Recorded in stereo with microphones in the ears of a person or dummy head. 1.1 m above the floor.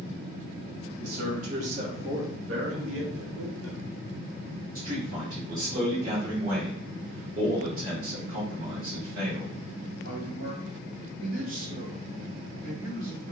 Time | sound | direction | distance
1.0 | a man speaking | 40° right (ahead or behind) | 1.7 m
4.8 | a man speaking | 50° right (ahead or behind) | 2 m
10.1 | a man speaking | 70° right (ahead or behind) | 1.7 m